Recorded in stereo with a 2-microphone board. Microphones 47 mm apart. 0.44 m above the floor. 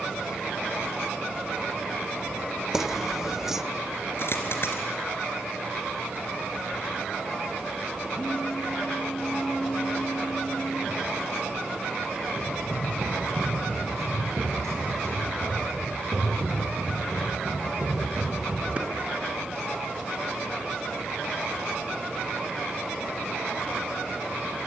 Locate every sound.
2.7 s keys jangling: 10° right (ahead or behind), 0.8 m
4.2 s a dropped coin: 55° left (ahead or behind), 3 m
8.2 s a phone buzzing: 25° left (ahead or behind), 3.5 m
12.4 s running footsteps: 85° right, 8 m; by 18.6 s 75° right (ahead or behind), 10.5 m
18.8 s a clap: 30° right (ahead or behind), 3.5 m